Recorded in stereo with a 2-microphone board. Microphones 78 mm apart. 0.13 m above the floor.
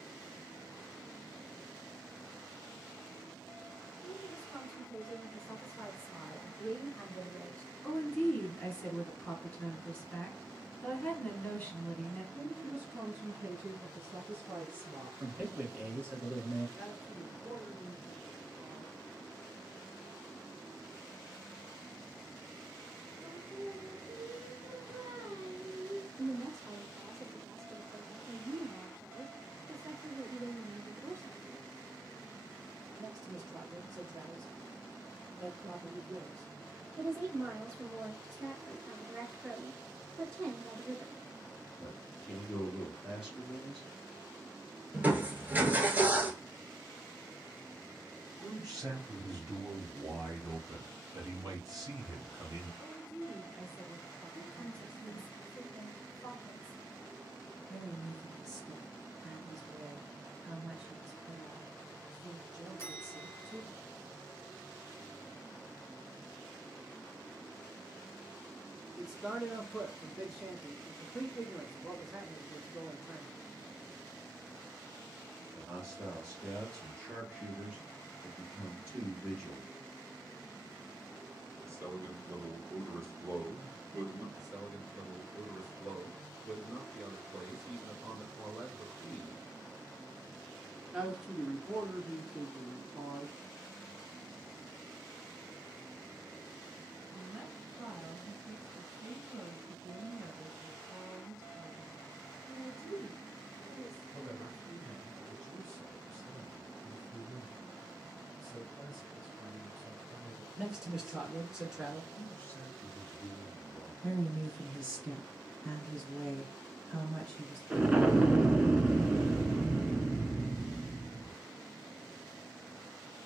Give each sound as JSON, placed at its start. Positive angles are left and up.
{"t": 4.0, "sound": "a woman speaking", "side_deg": 10, "distance_m": 1.1}
{"t": 7.8, "sound": "a woman speaking", "side_deg": 20, "distance_m": 1.4}
{"t": 12.3, "sound": "a woman speaking", "side_deg": -30, "distance_m": 1.8}
{"t": 15.2, "sound": "a man speaking", "side_deg": -30, "distance_m": 1.1}
{"t": 16.8, "sound": "a man speaking", "side_deg": -5, "distance_m": 1.5}
{"t": 23.2, "sound": "singing", "side_deg": -50, "distance_m": 1.5}
{"t": 26.2, "sound": "a woman speaking", "side_deg": -35, "distance_m": 1.4}
{"t": 33.0, "sound": "a man speaking", "side_deg": -35, "distance_m": 1.7}
{"t": 37.0, "sound": "a woman speaking", "side_deg": -35, "distance_m": 1.6}
{"t": 41.8, "sound": "a man speaking", "side_deg": 0, "distance_m": 1.2}
{"t": 44.9, "sound": "crushing", "side_deg": -20, "distance_m": 1.1}
{"t": 48.4, "sound": "a man speaking", "side_deg": -45, "distance_m": 1.9}
{"t": 52.8, "sound": "a woman speaking", "side_deg": -10, "distance_m": 1.7}
{"t": 54.3, "sound": "a woman speaking", "side_deg": 15, "distance_m": 1.2}
{"t": 57.7, "sound": "a woman speaking", "side_deg": -15, "distance_m": 1.5}
{"t": 62.8, "sound": "a bell", "side_deg": 30, "distance_m": 1.9}
{"t": 69.0, "sound": "a man speaking", "side_deg": -5, "distance_m": 1.1}
{"t": 75.5, "sound": "a man speaking", "side_deg": -20, "distance_m": 1.3}
{"t": 81.6, "sound": "a man speaking", "side_deg": -35, "distance_m": 2.0}
{"t": 84.3, "sound": "a man speaking", "side_deg": -5, "distance_m": 1.6}
{"t": 90.9, "sound": "a man speaking", "side_deg": -10, "distance_m": 1.1}
{"t": 97.1, "sound": "a woman speaking", "side_deg": -35, "distance_m": 2.0}
{"t": 102.5, "sound": "a woman speaking", "side_deg": 40, "distance_m": 1.7}
{"t": 104.1, "sound": "a man speaking", "side_deg": 5, "distance_m": 1.7}
{"t": 110.6, "sound": "a man speaking", "side_deg": -10, "distance_m": 1.4}
{"t": 112.1, "sound": "a man speaking", "side_deg": 25, "distance_m": 1.1}
{"t": 114.0, "sound": "a woman speaking", "side_deg": 15, "distance_m": 1.8}
{"t": 117.7, "sound": "an explosion", "side_deg": -15, "distance_m": 0.5}